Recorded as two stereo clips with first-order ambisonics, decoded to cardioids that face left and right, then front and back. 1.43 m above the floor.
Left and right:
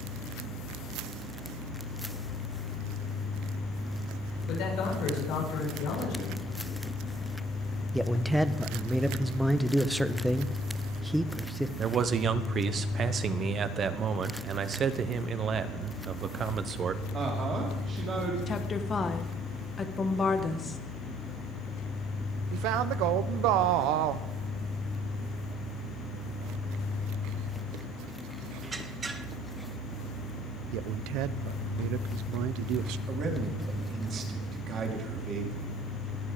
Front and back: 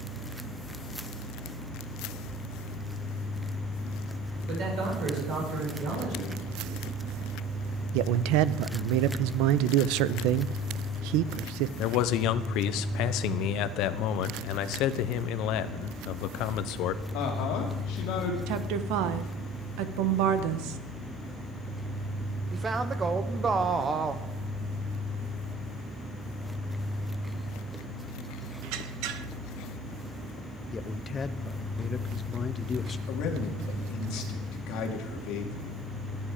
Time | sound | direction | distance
4.5 | a man speaking | 130° left | 6.5 m
7.9 | a man speaking | straight behind | 0.6 m
11.8 | a man speaking | 25° right | 0.8 m
17.1 | a woman speaking | 25° right | 2.5 m
18.5 | a woman speaking | 160° left | 1.1 m
22.5 | a man speaking | 110° right | 0.9 m
28.6 | a squeak | 165° right | 0.8 m
30.7 | a man speaking | 70° right | 0.6 m
33.1 | a man speaking | 30° right | 2.5 m